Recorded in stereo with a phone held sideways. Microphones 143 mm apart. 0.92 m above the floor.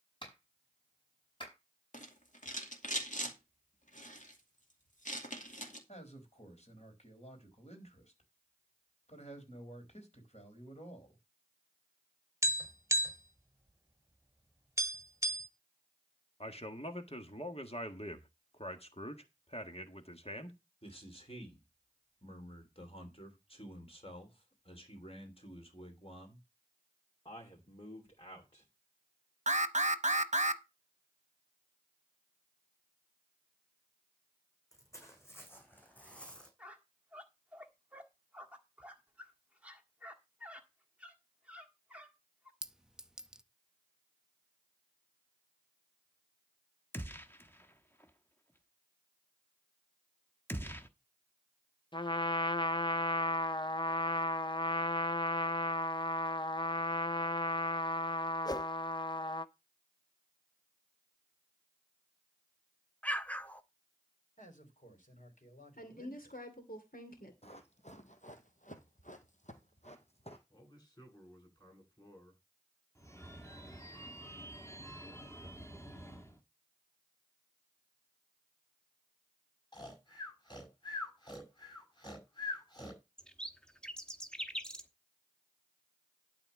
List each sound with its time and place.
0.2 s a clap: 35° left (ahead or behind), 5 m
1.9 s a rattle: 60° left (ahead or behind), 2.5 m
5.9 s a man speaking: 50° left (ahead or behind), 4 m
12.4 s tapping: 20° right (ahead or behind), 1.1 m
16.4 s a man speaking: 45° left (ahead or behind), 1.6 m
20.8 s a man speaking: 45° left (ahead or behind), 3.5 m
27.2 s a man speaking: 40° left (ahead or behind), 3 m
29.5 s an alarm: 55° right (ahead or behind), 0.8 m
34.7 s footsteps: 25° left (ahead or behind), 4 m; by 36.5 s 5° left (ahead or behind), 4 m
36.6 s a squeak: 10° right (ahead or behind), 1.6 m
42.6 s a clink: 5° right (ahead or behind), 0.5 m
46.9 s a gunshot: 15° left (ahead or behind), 1.0 m
51.9 s a trumpet: 35° left (ahead or behind), 0.6 m
58.5 s a whoosh: 30° left (ahead or behind), 0.6 m
63.0 s an explosion: 10° left (ahead or behind), 0.7 m
64.4 s a man speaking: 65° left (ahead or behind), 3.5 m
65.8 s a woman speaking: 80° left, 2.5 m
67.4 s running footsteps: 45° left (ahead or behind), 2 m
70.5 s a man speaking: 25° left (ahead or behind), 8.5 m
73.0 s a phone ringing: 20° left (ahead or behind), 1.7 m
79.7 s snoring: 30° left (ahead or behind), 7 m
83.2 s a bird: 5° left (ahead or behind), 1.0 m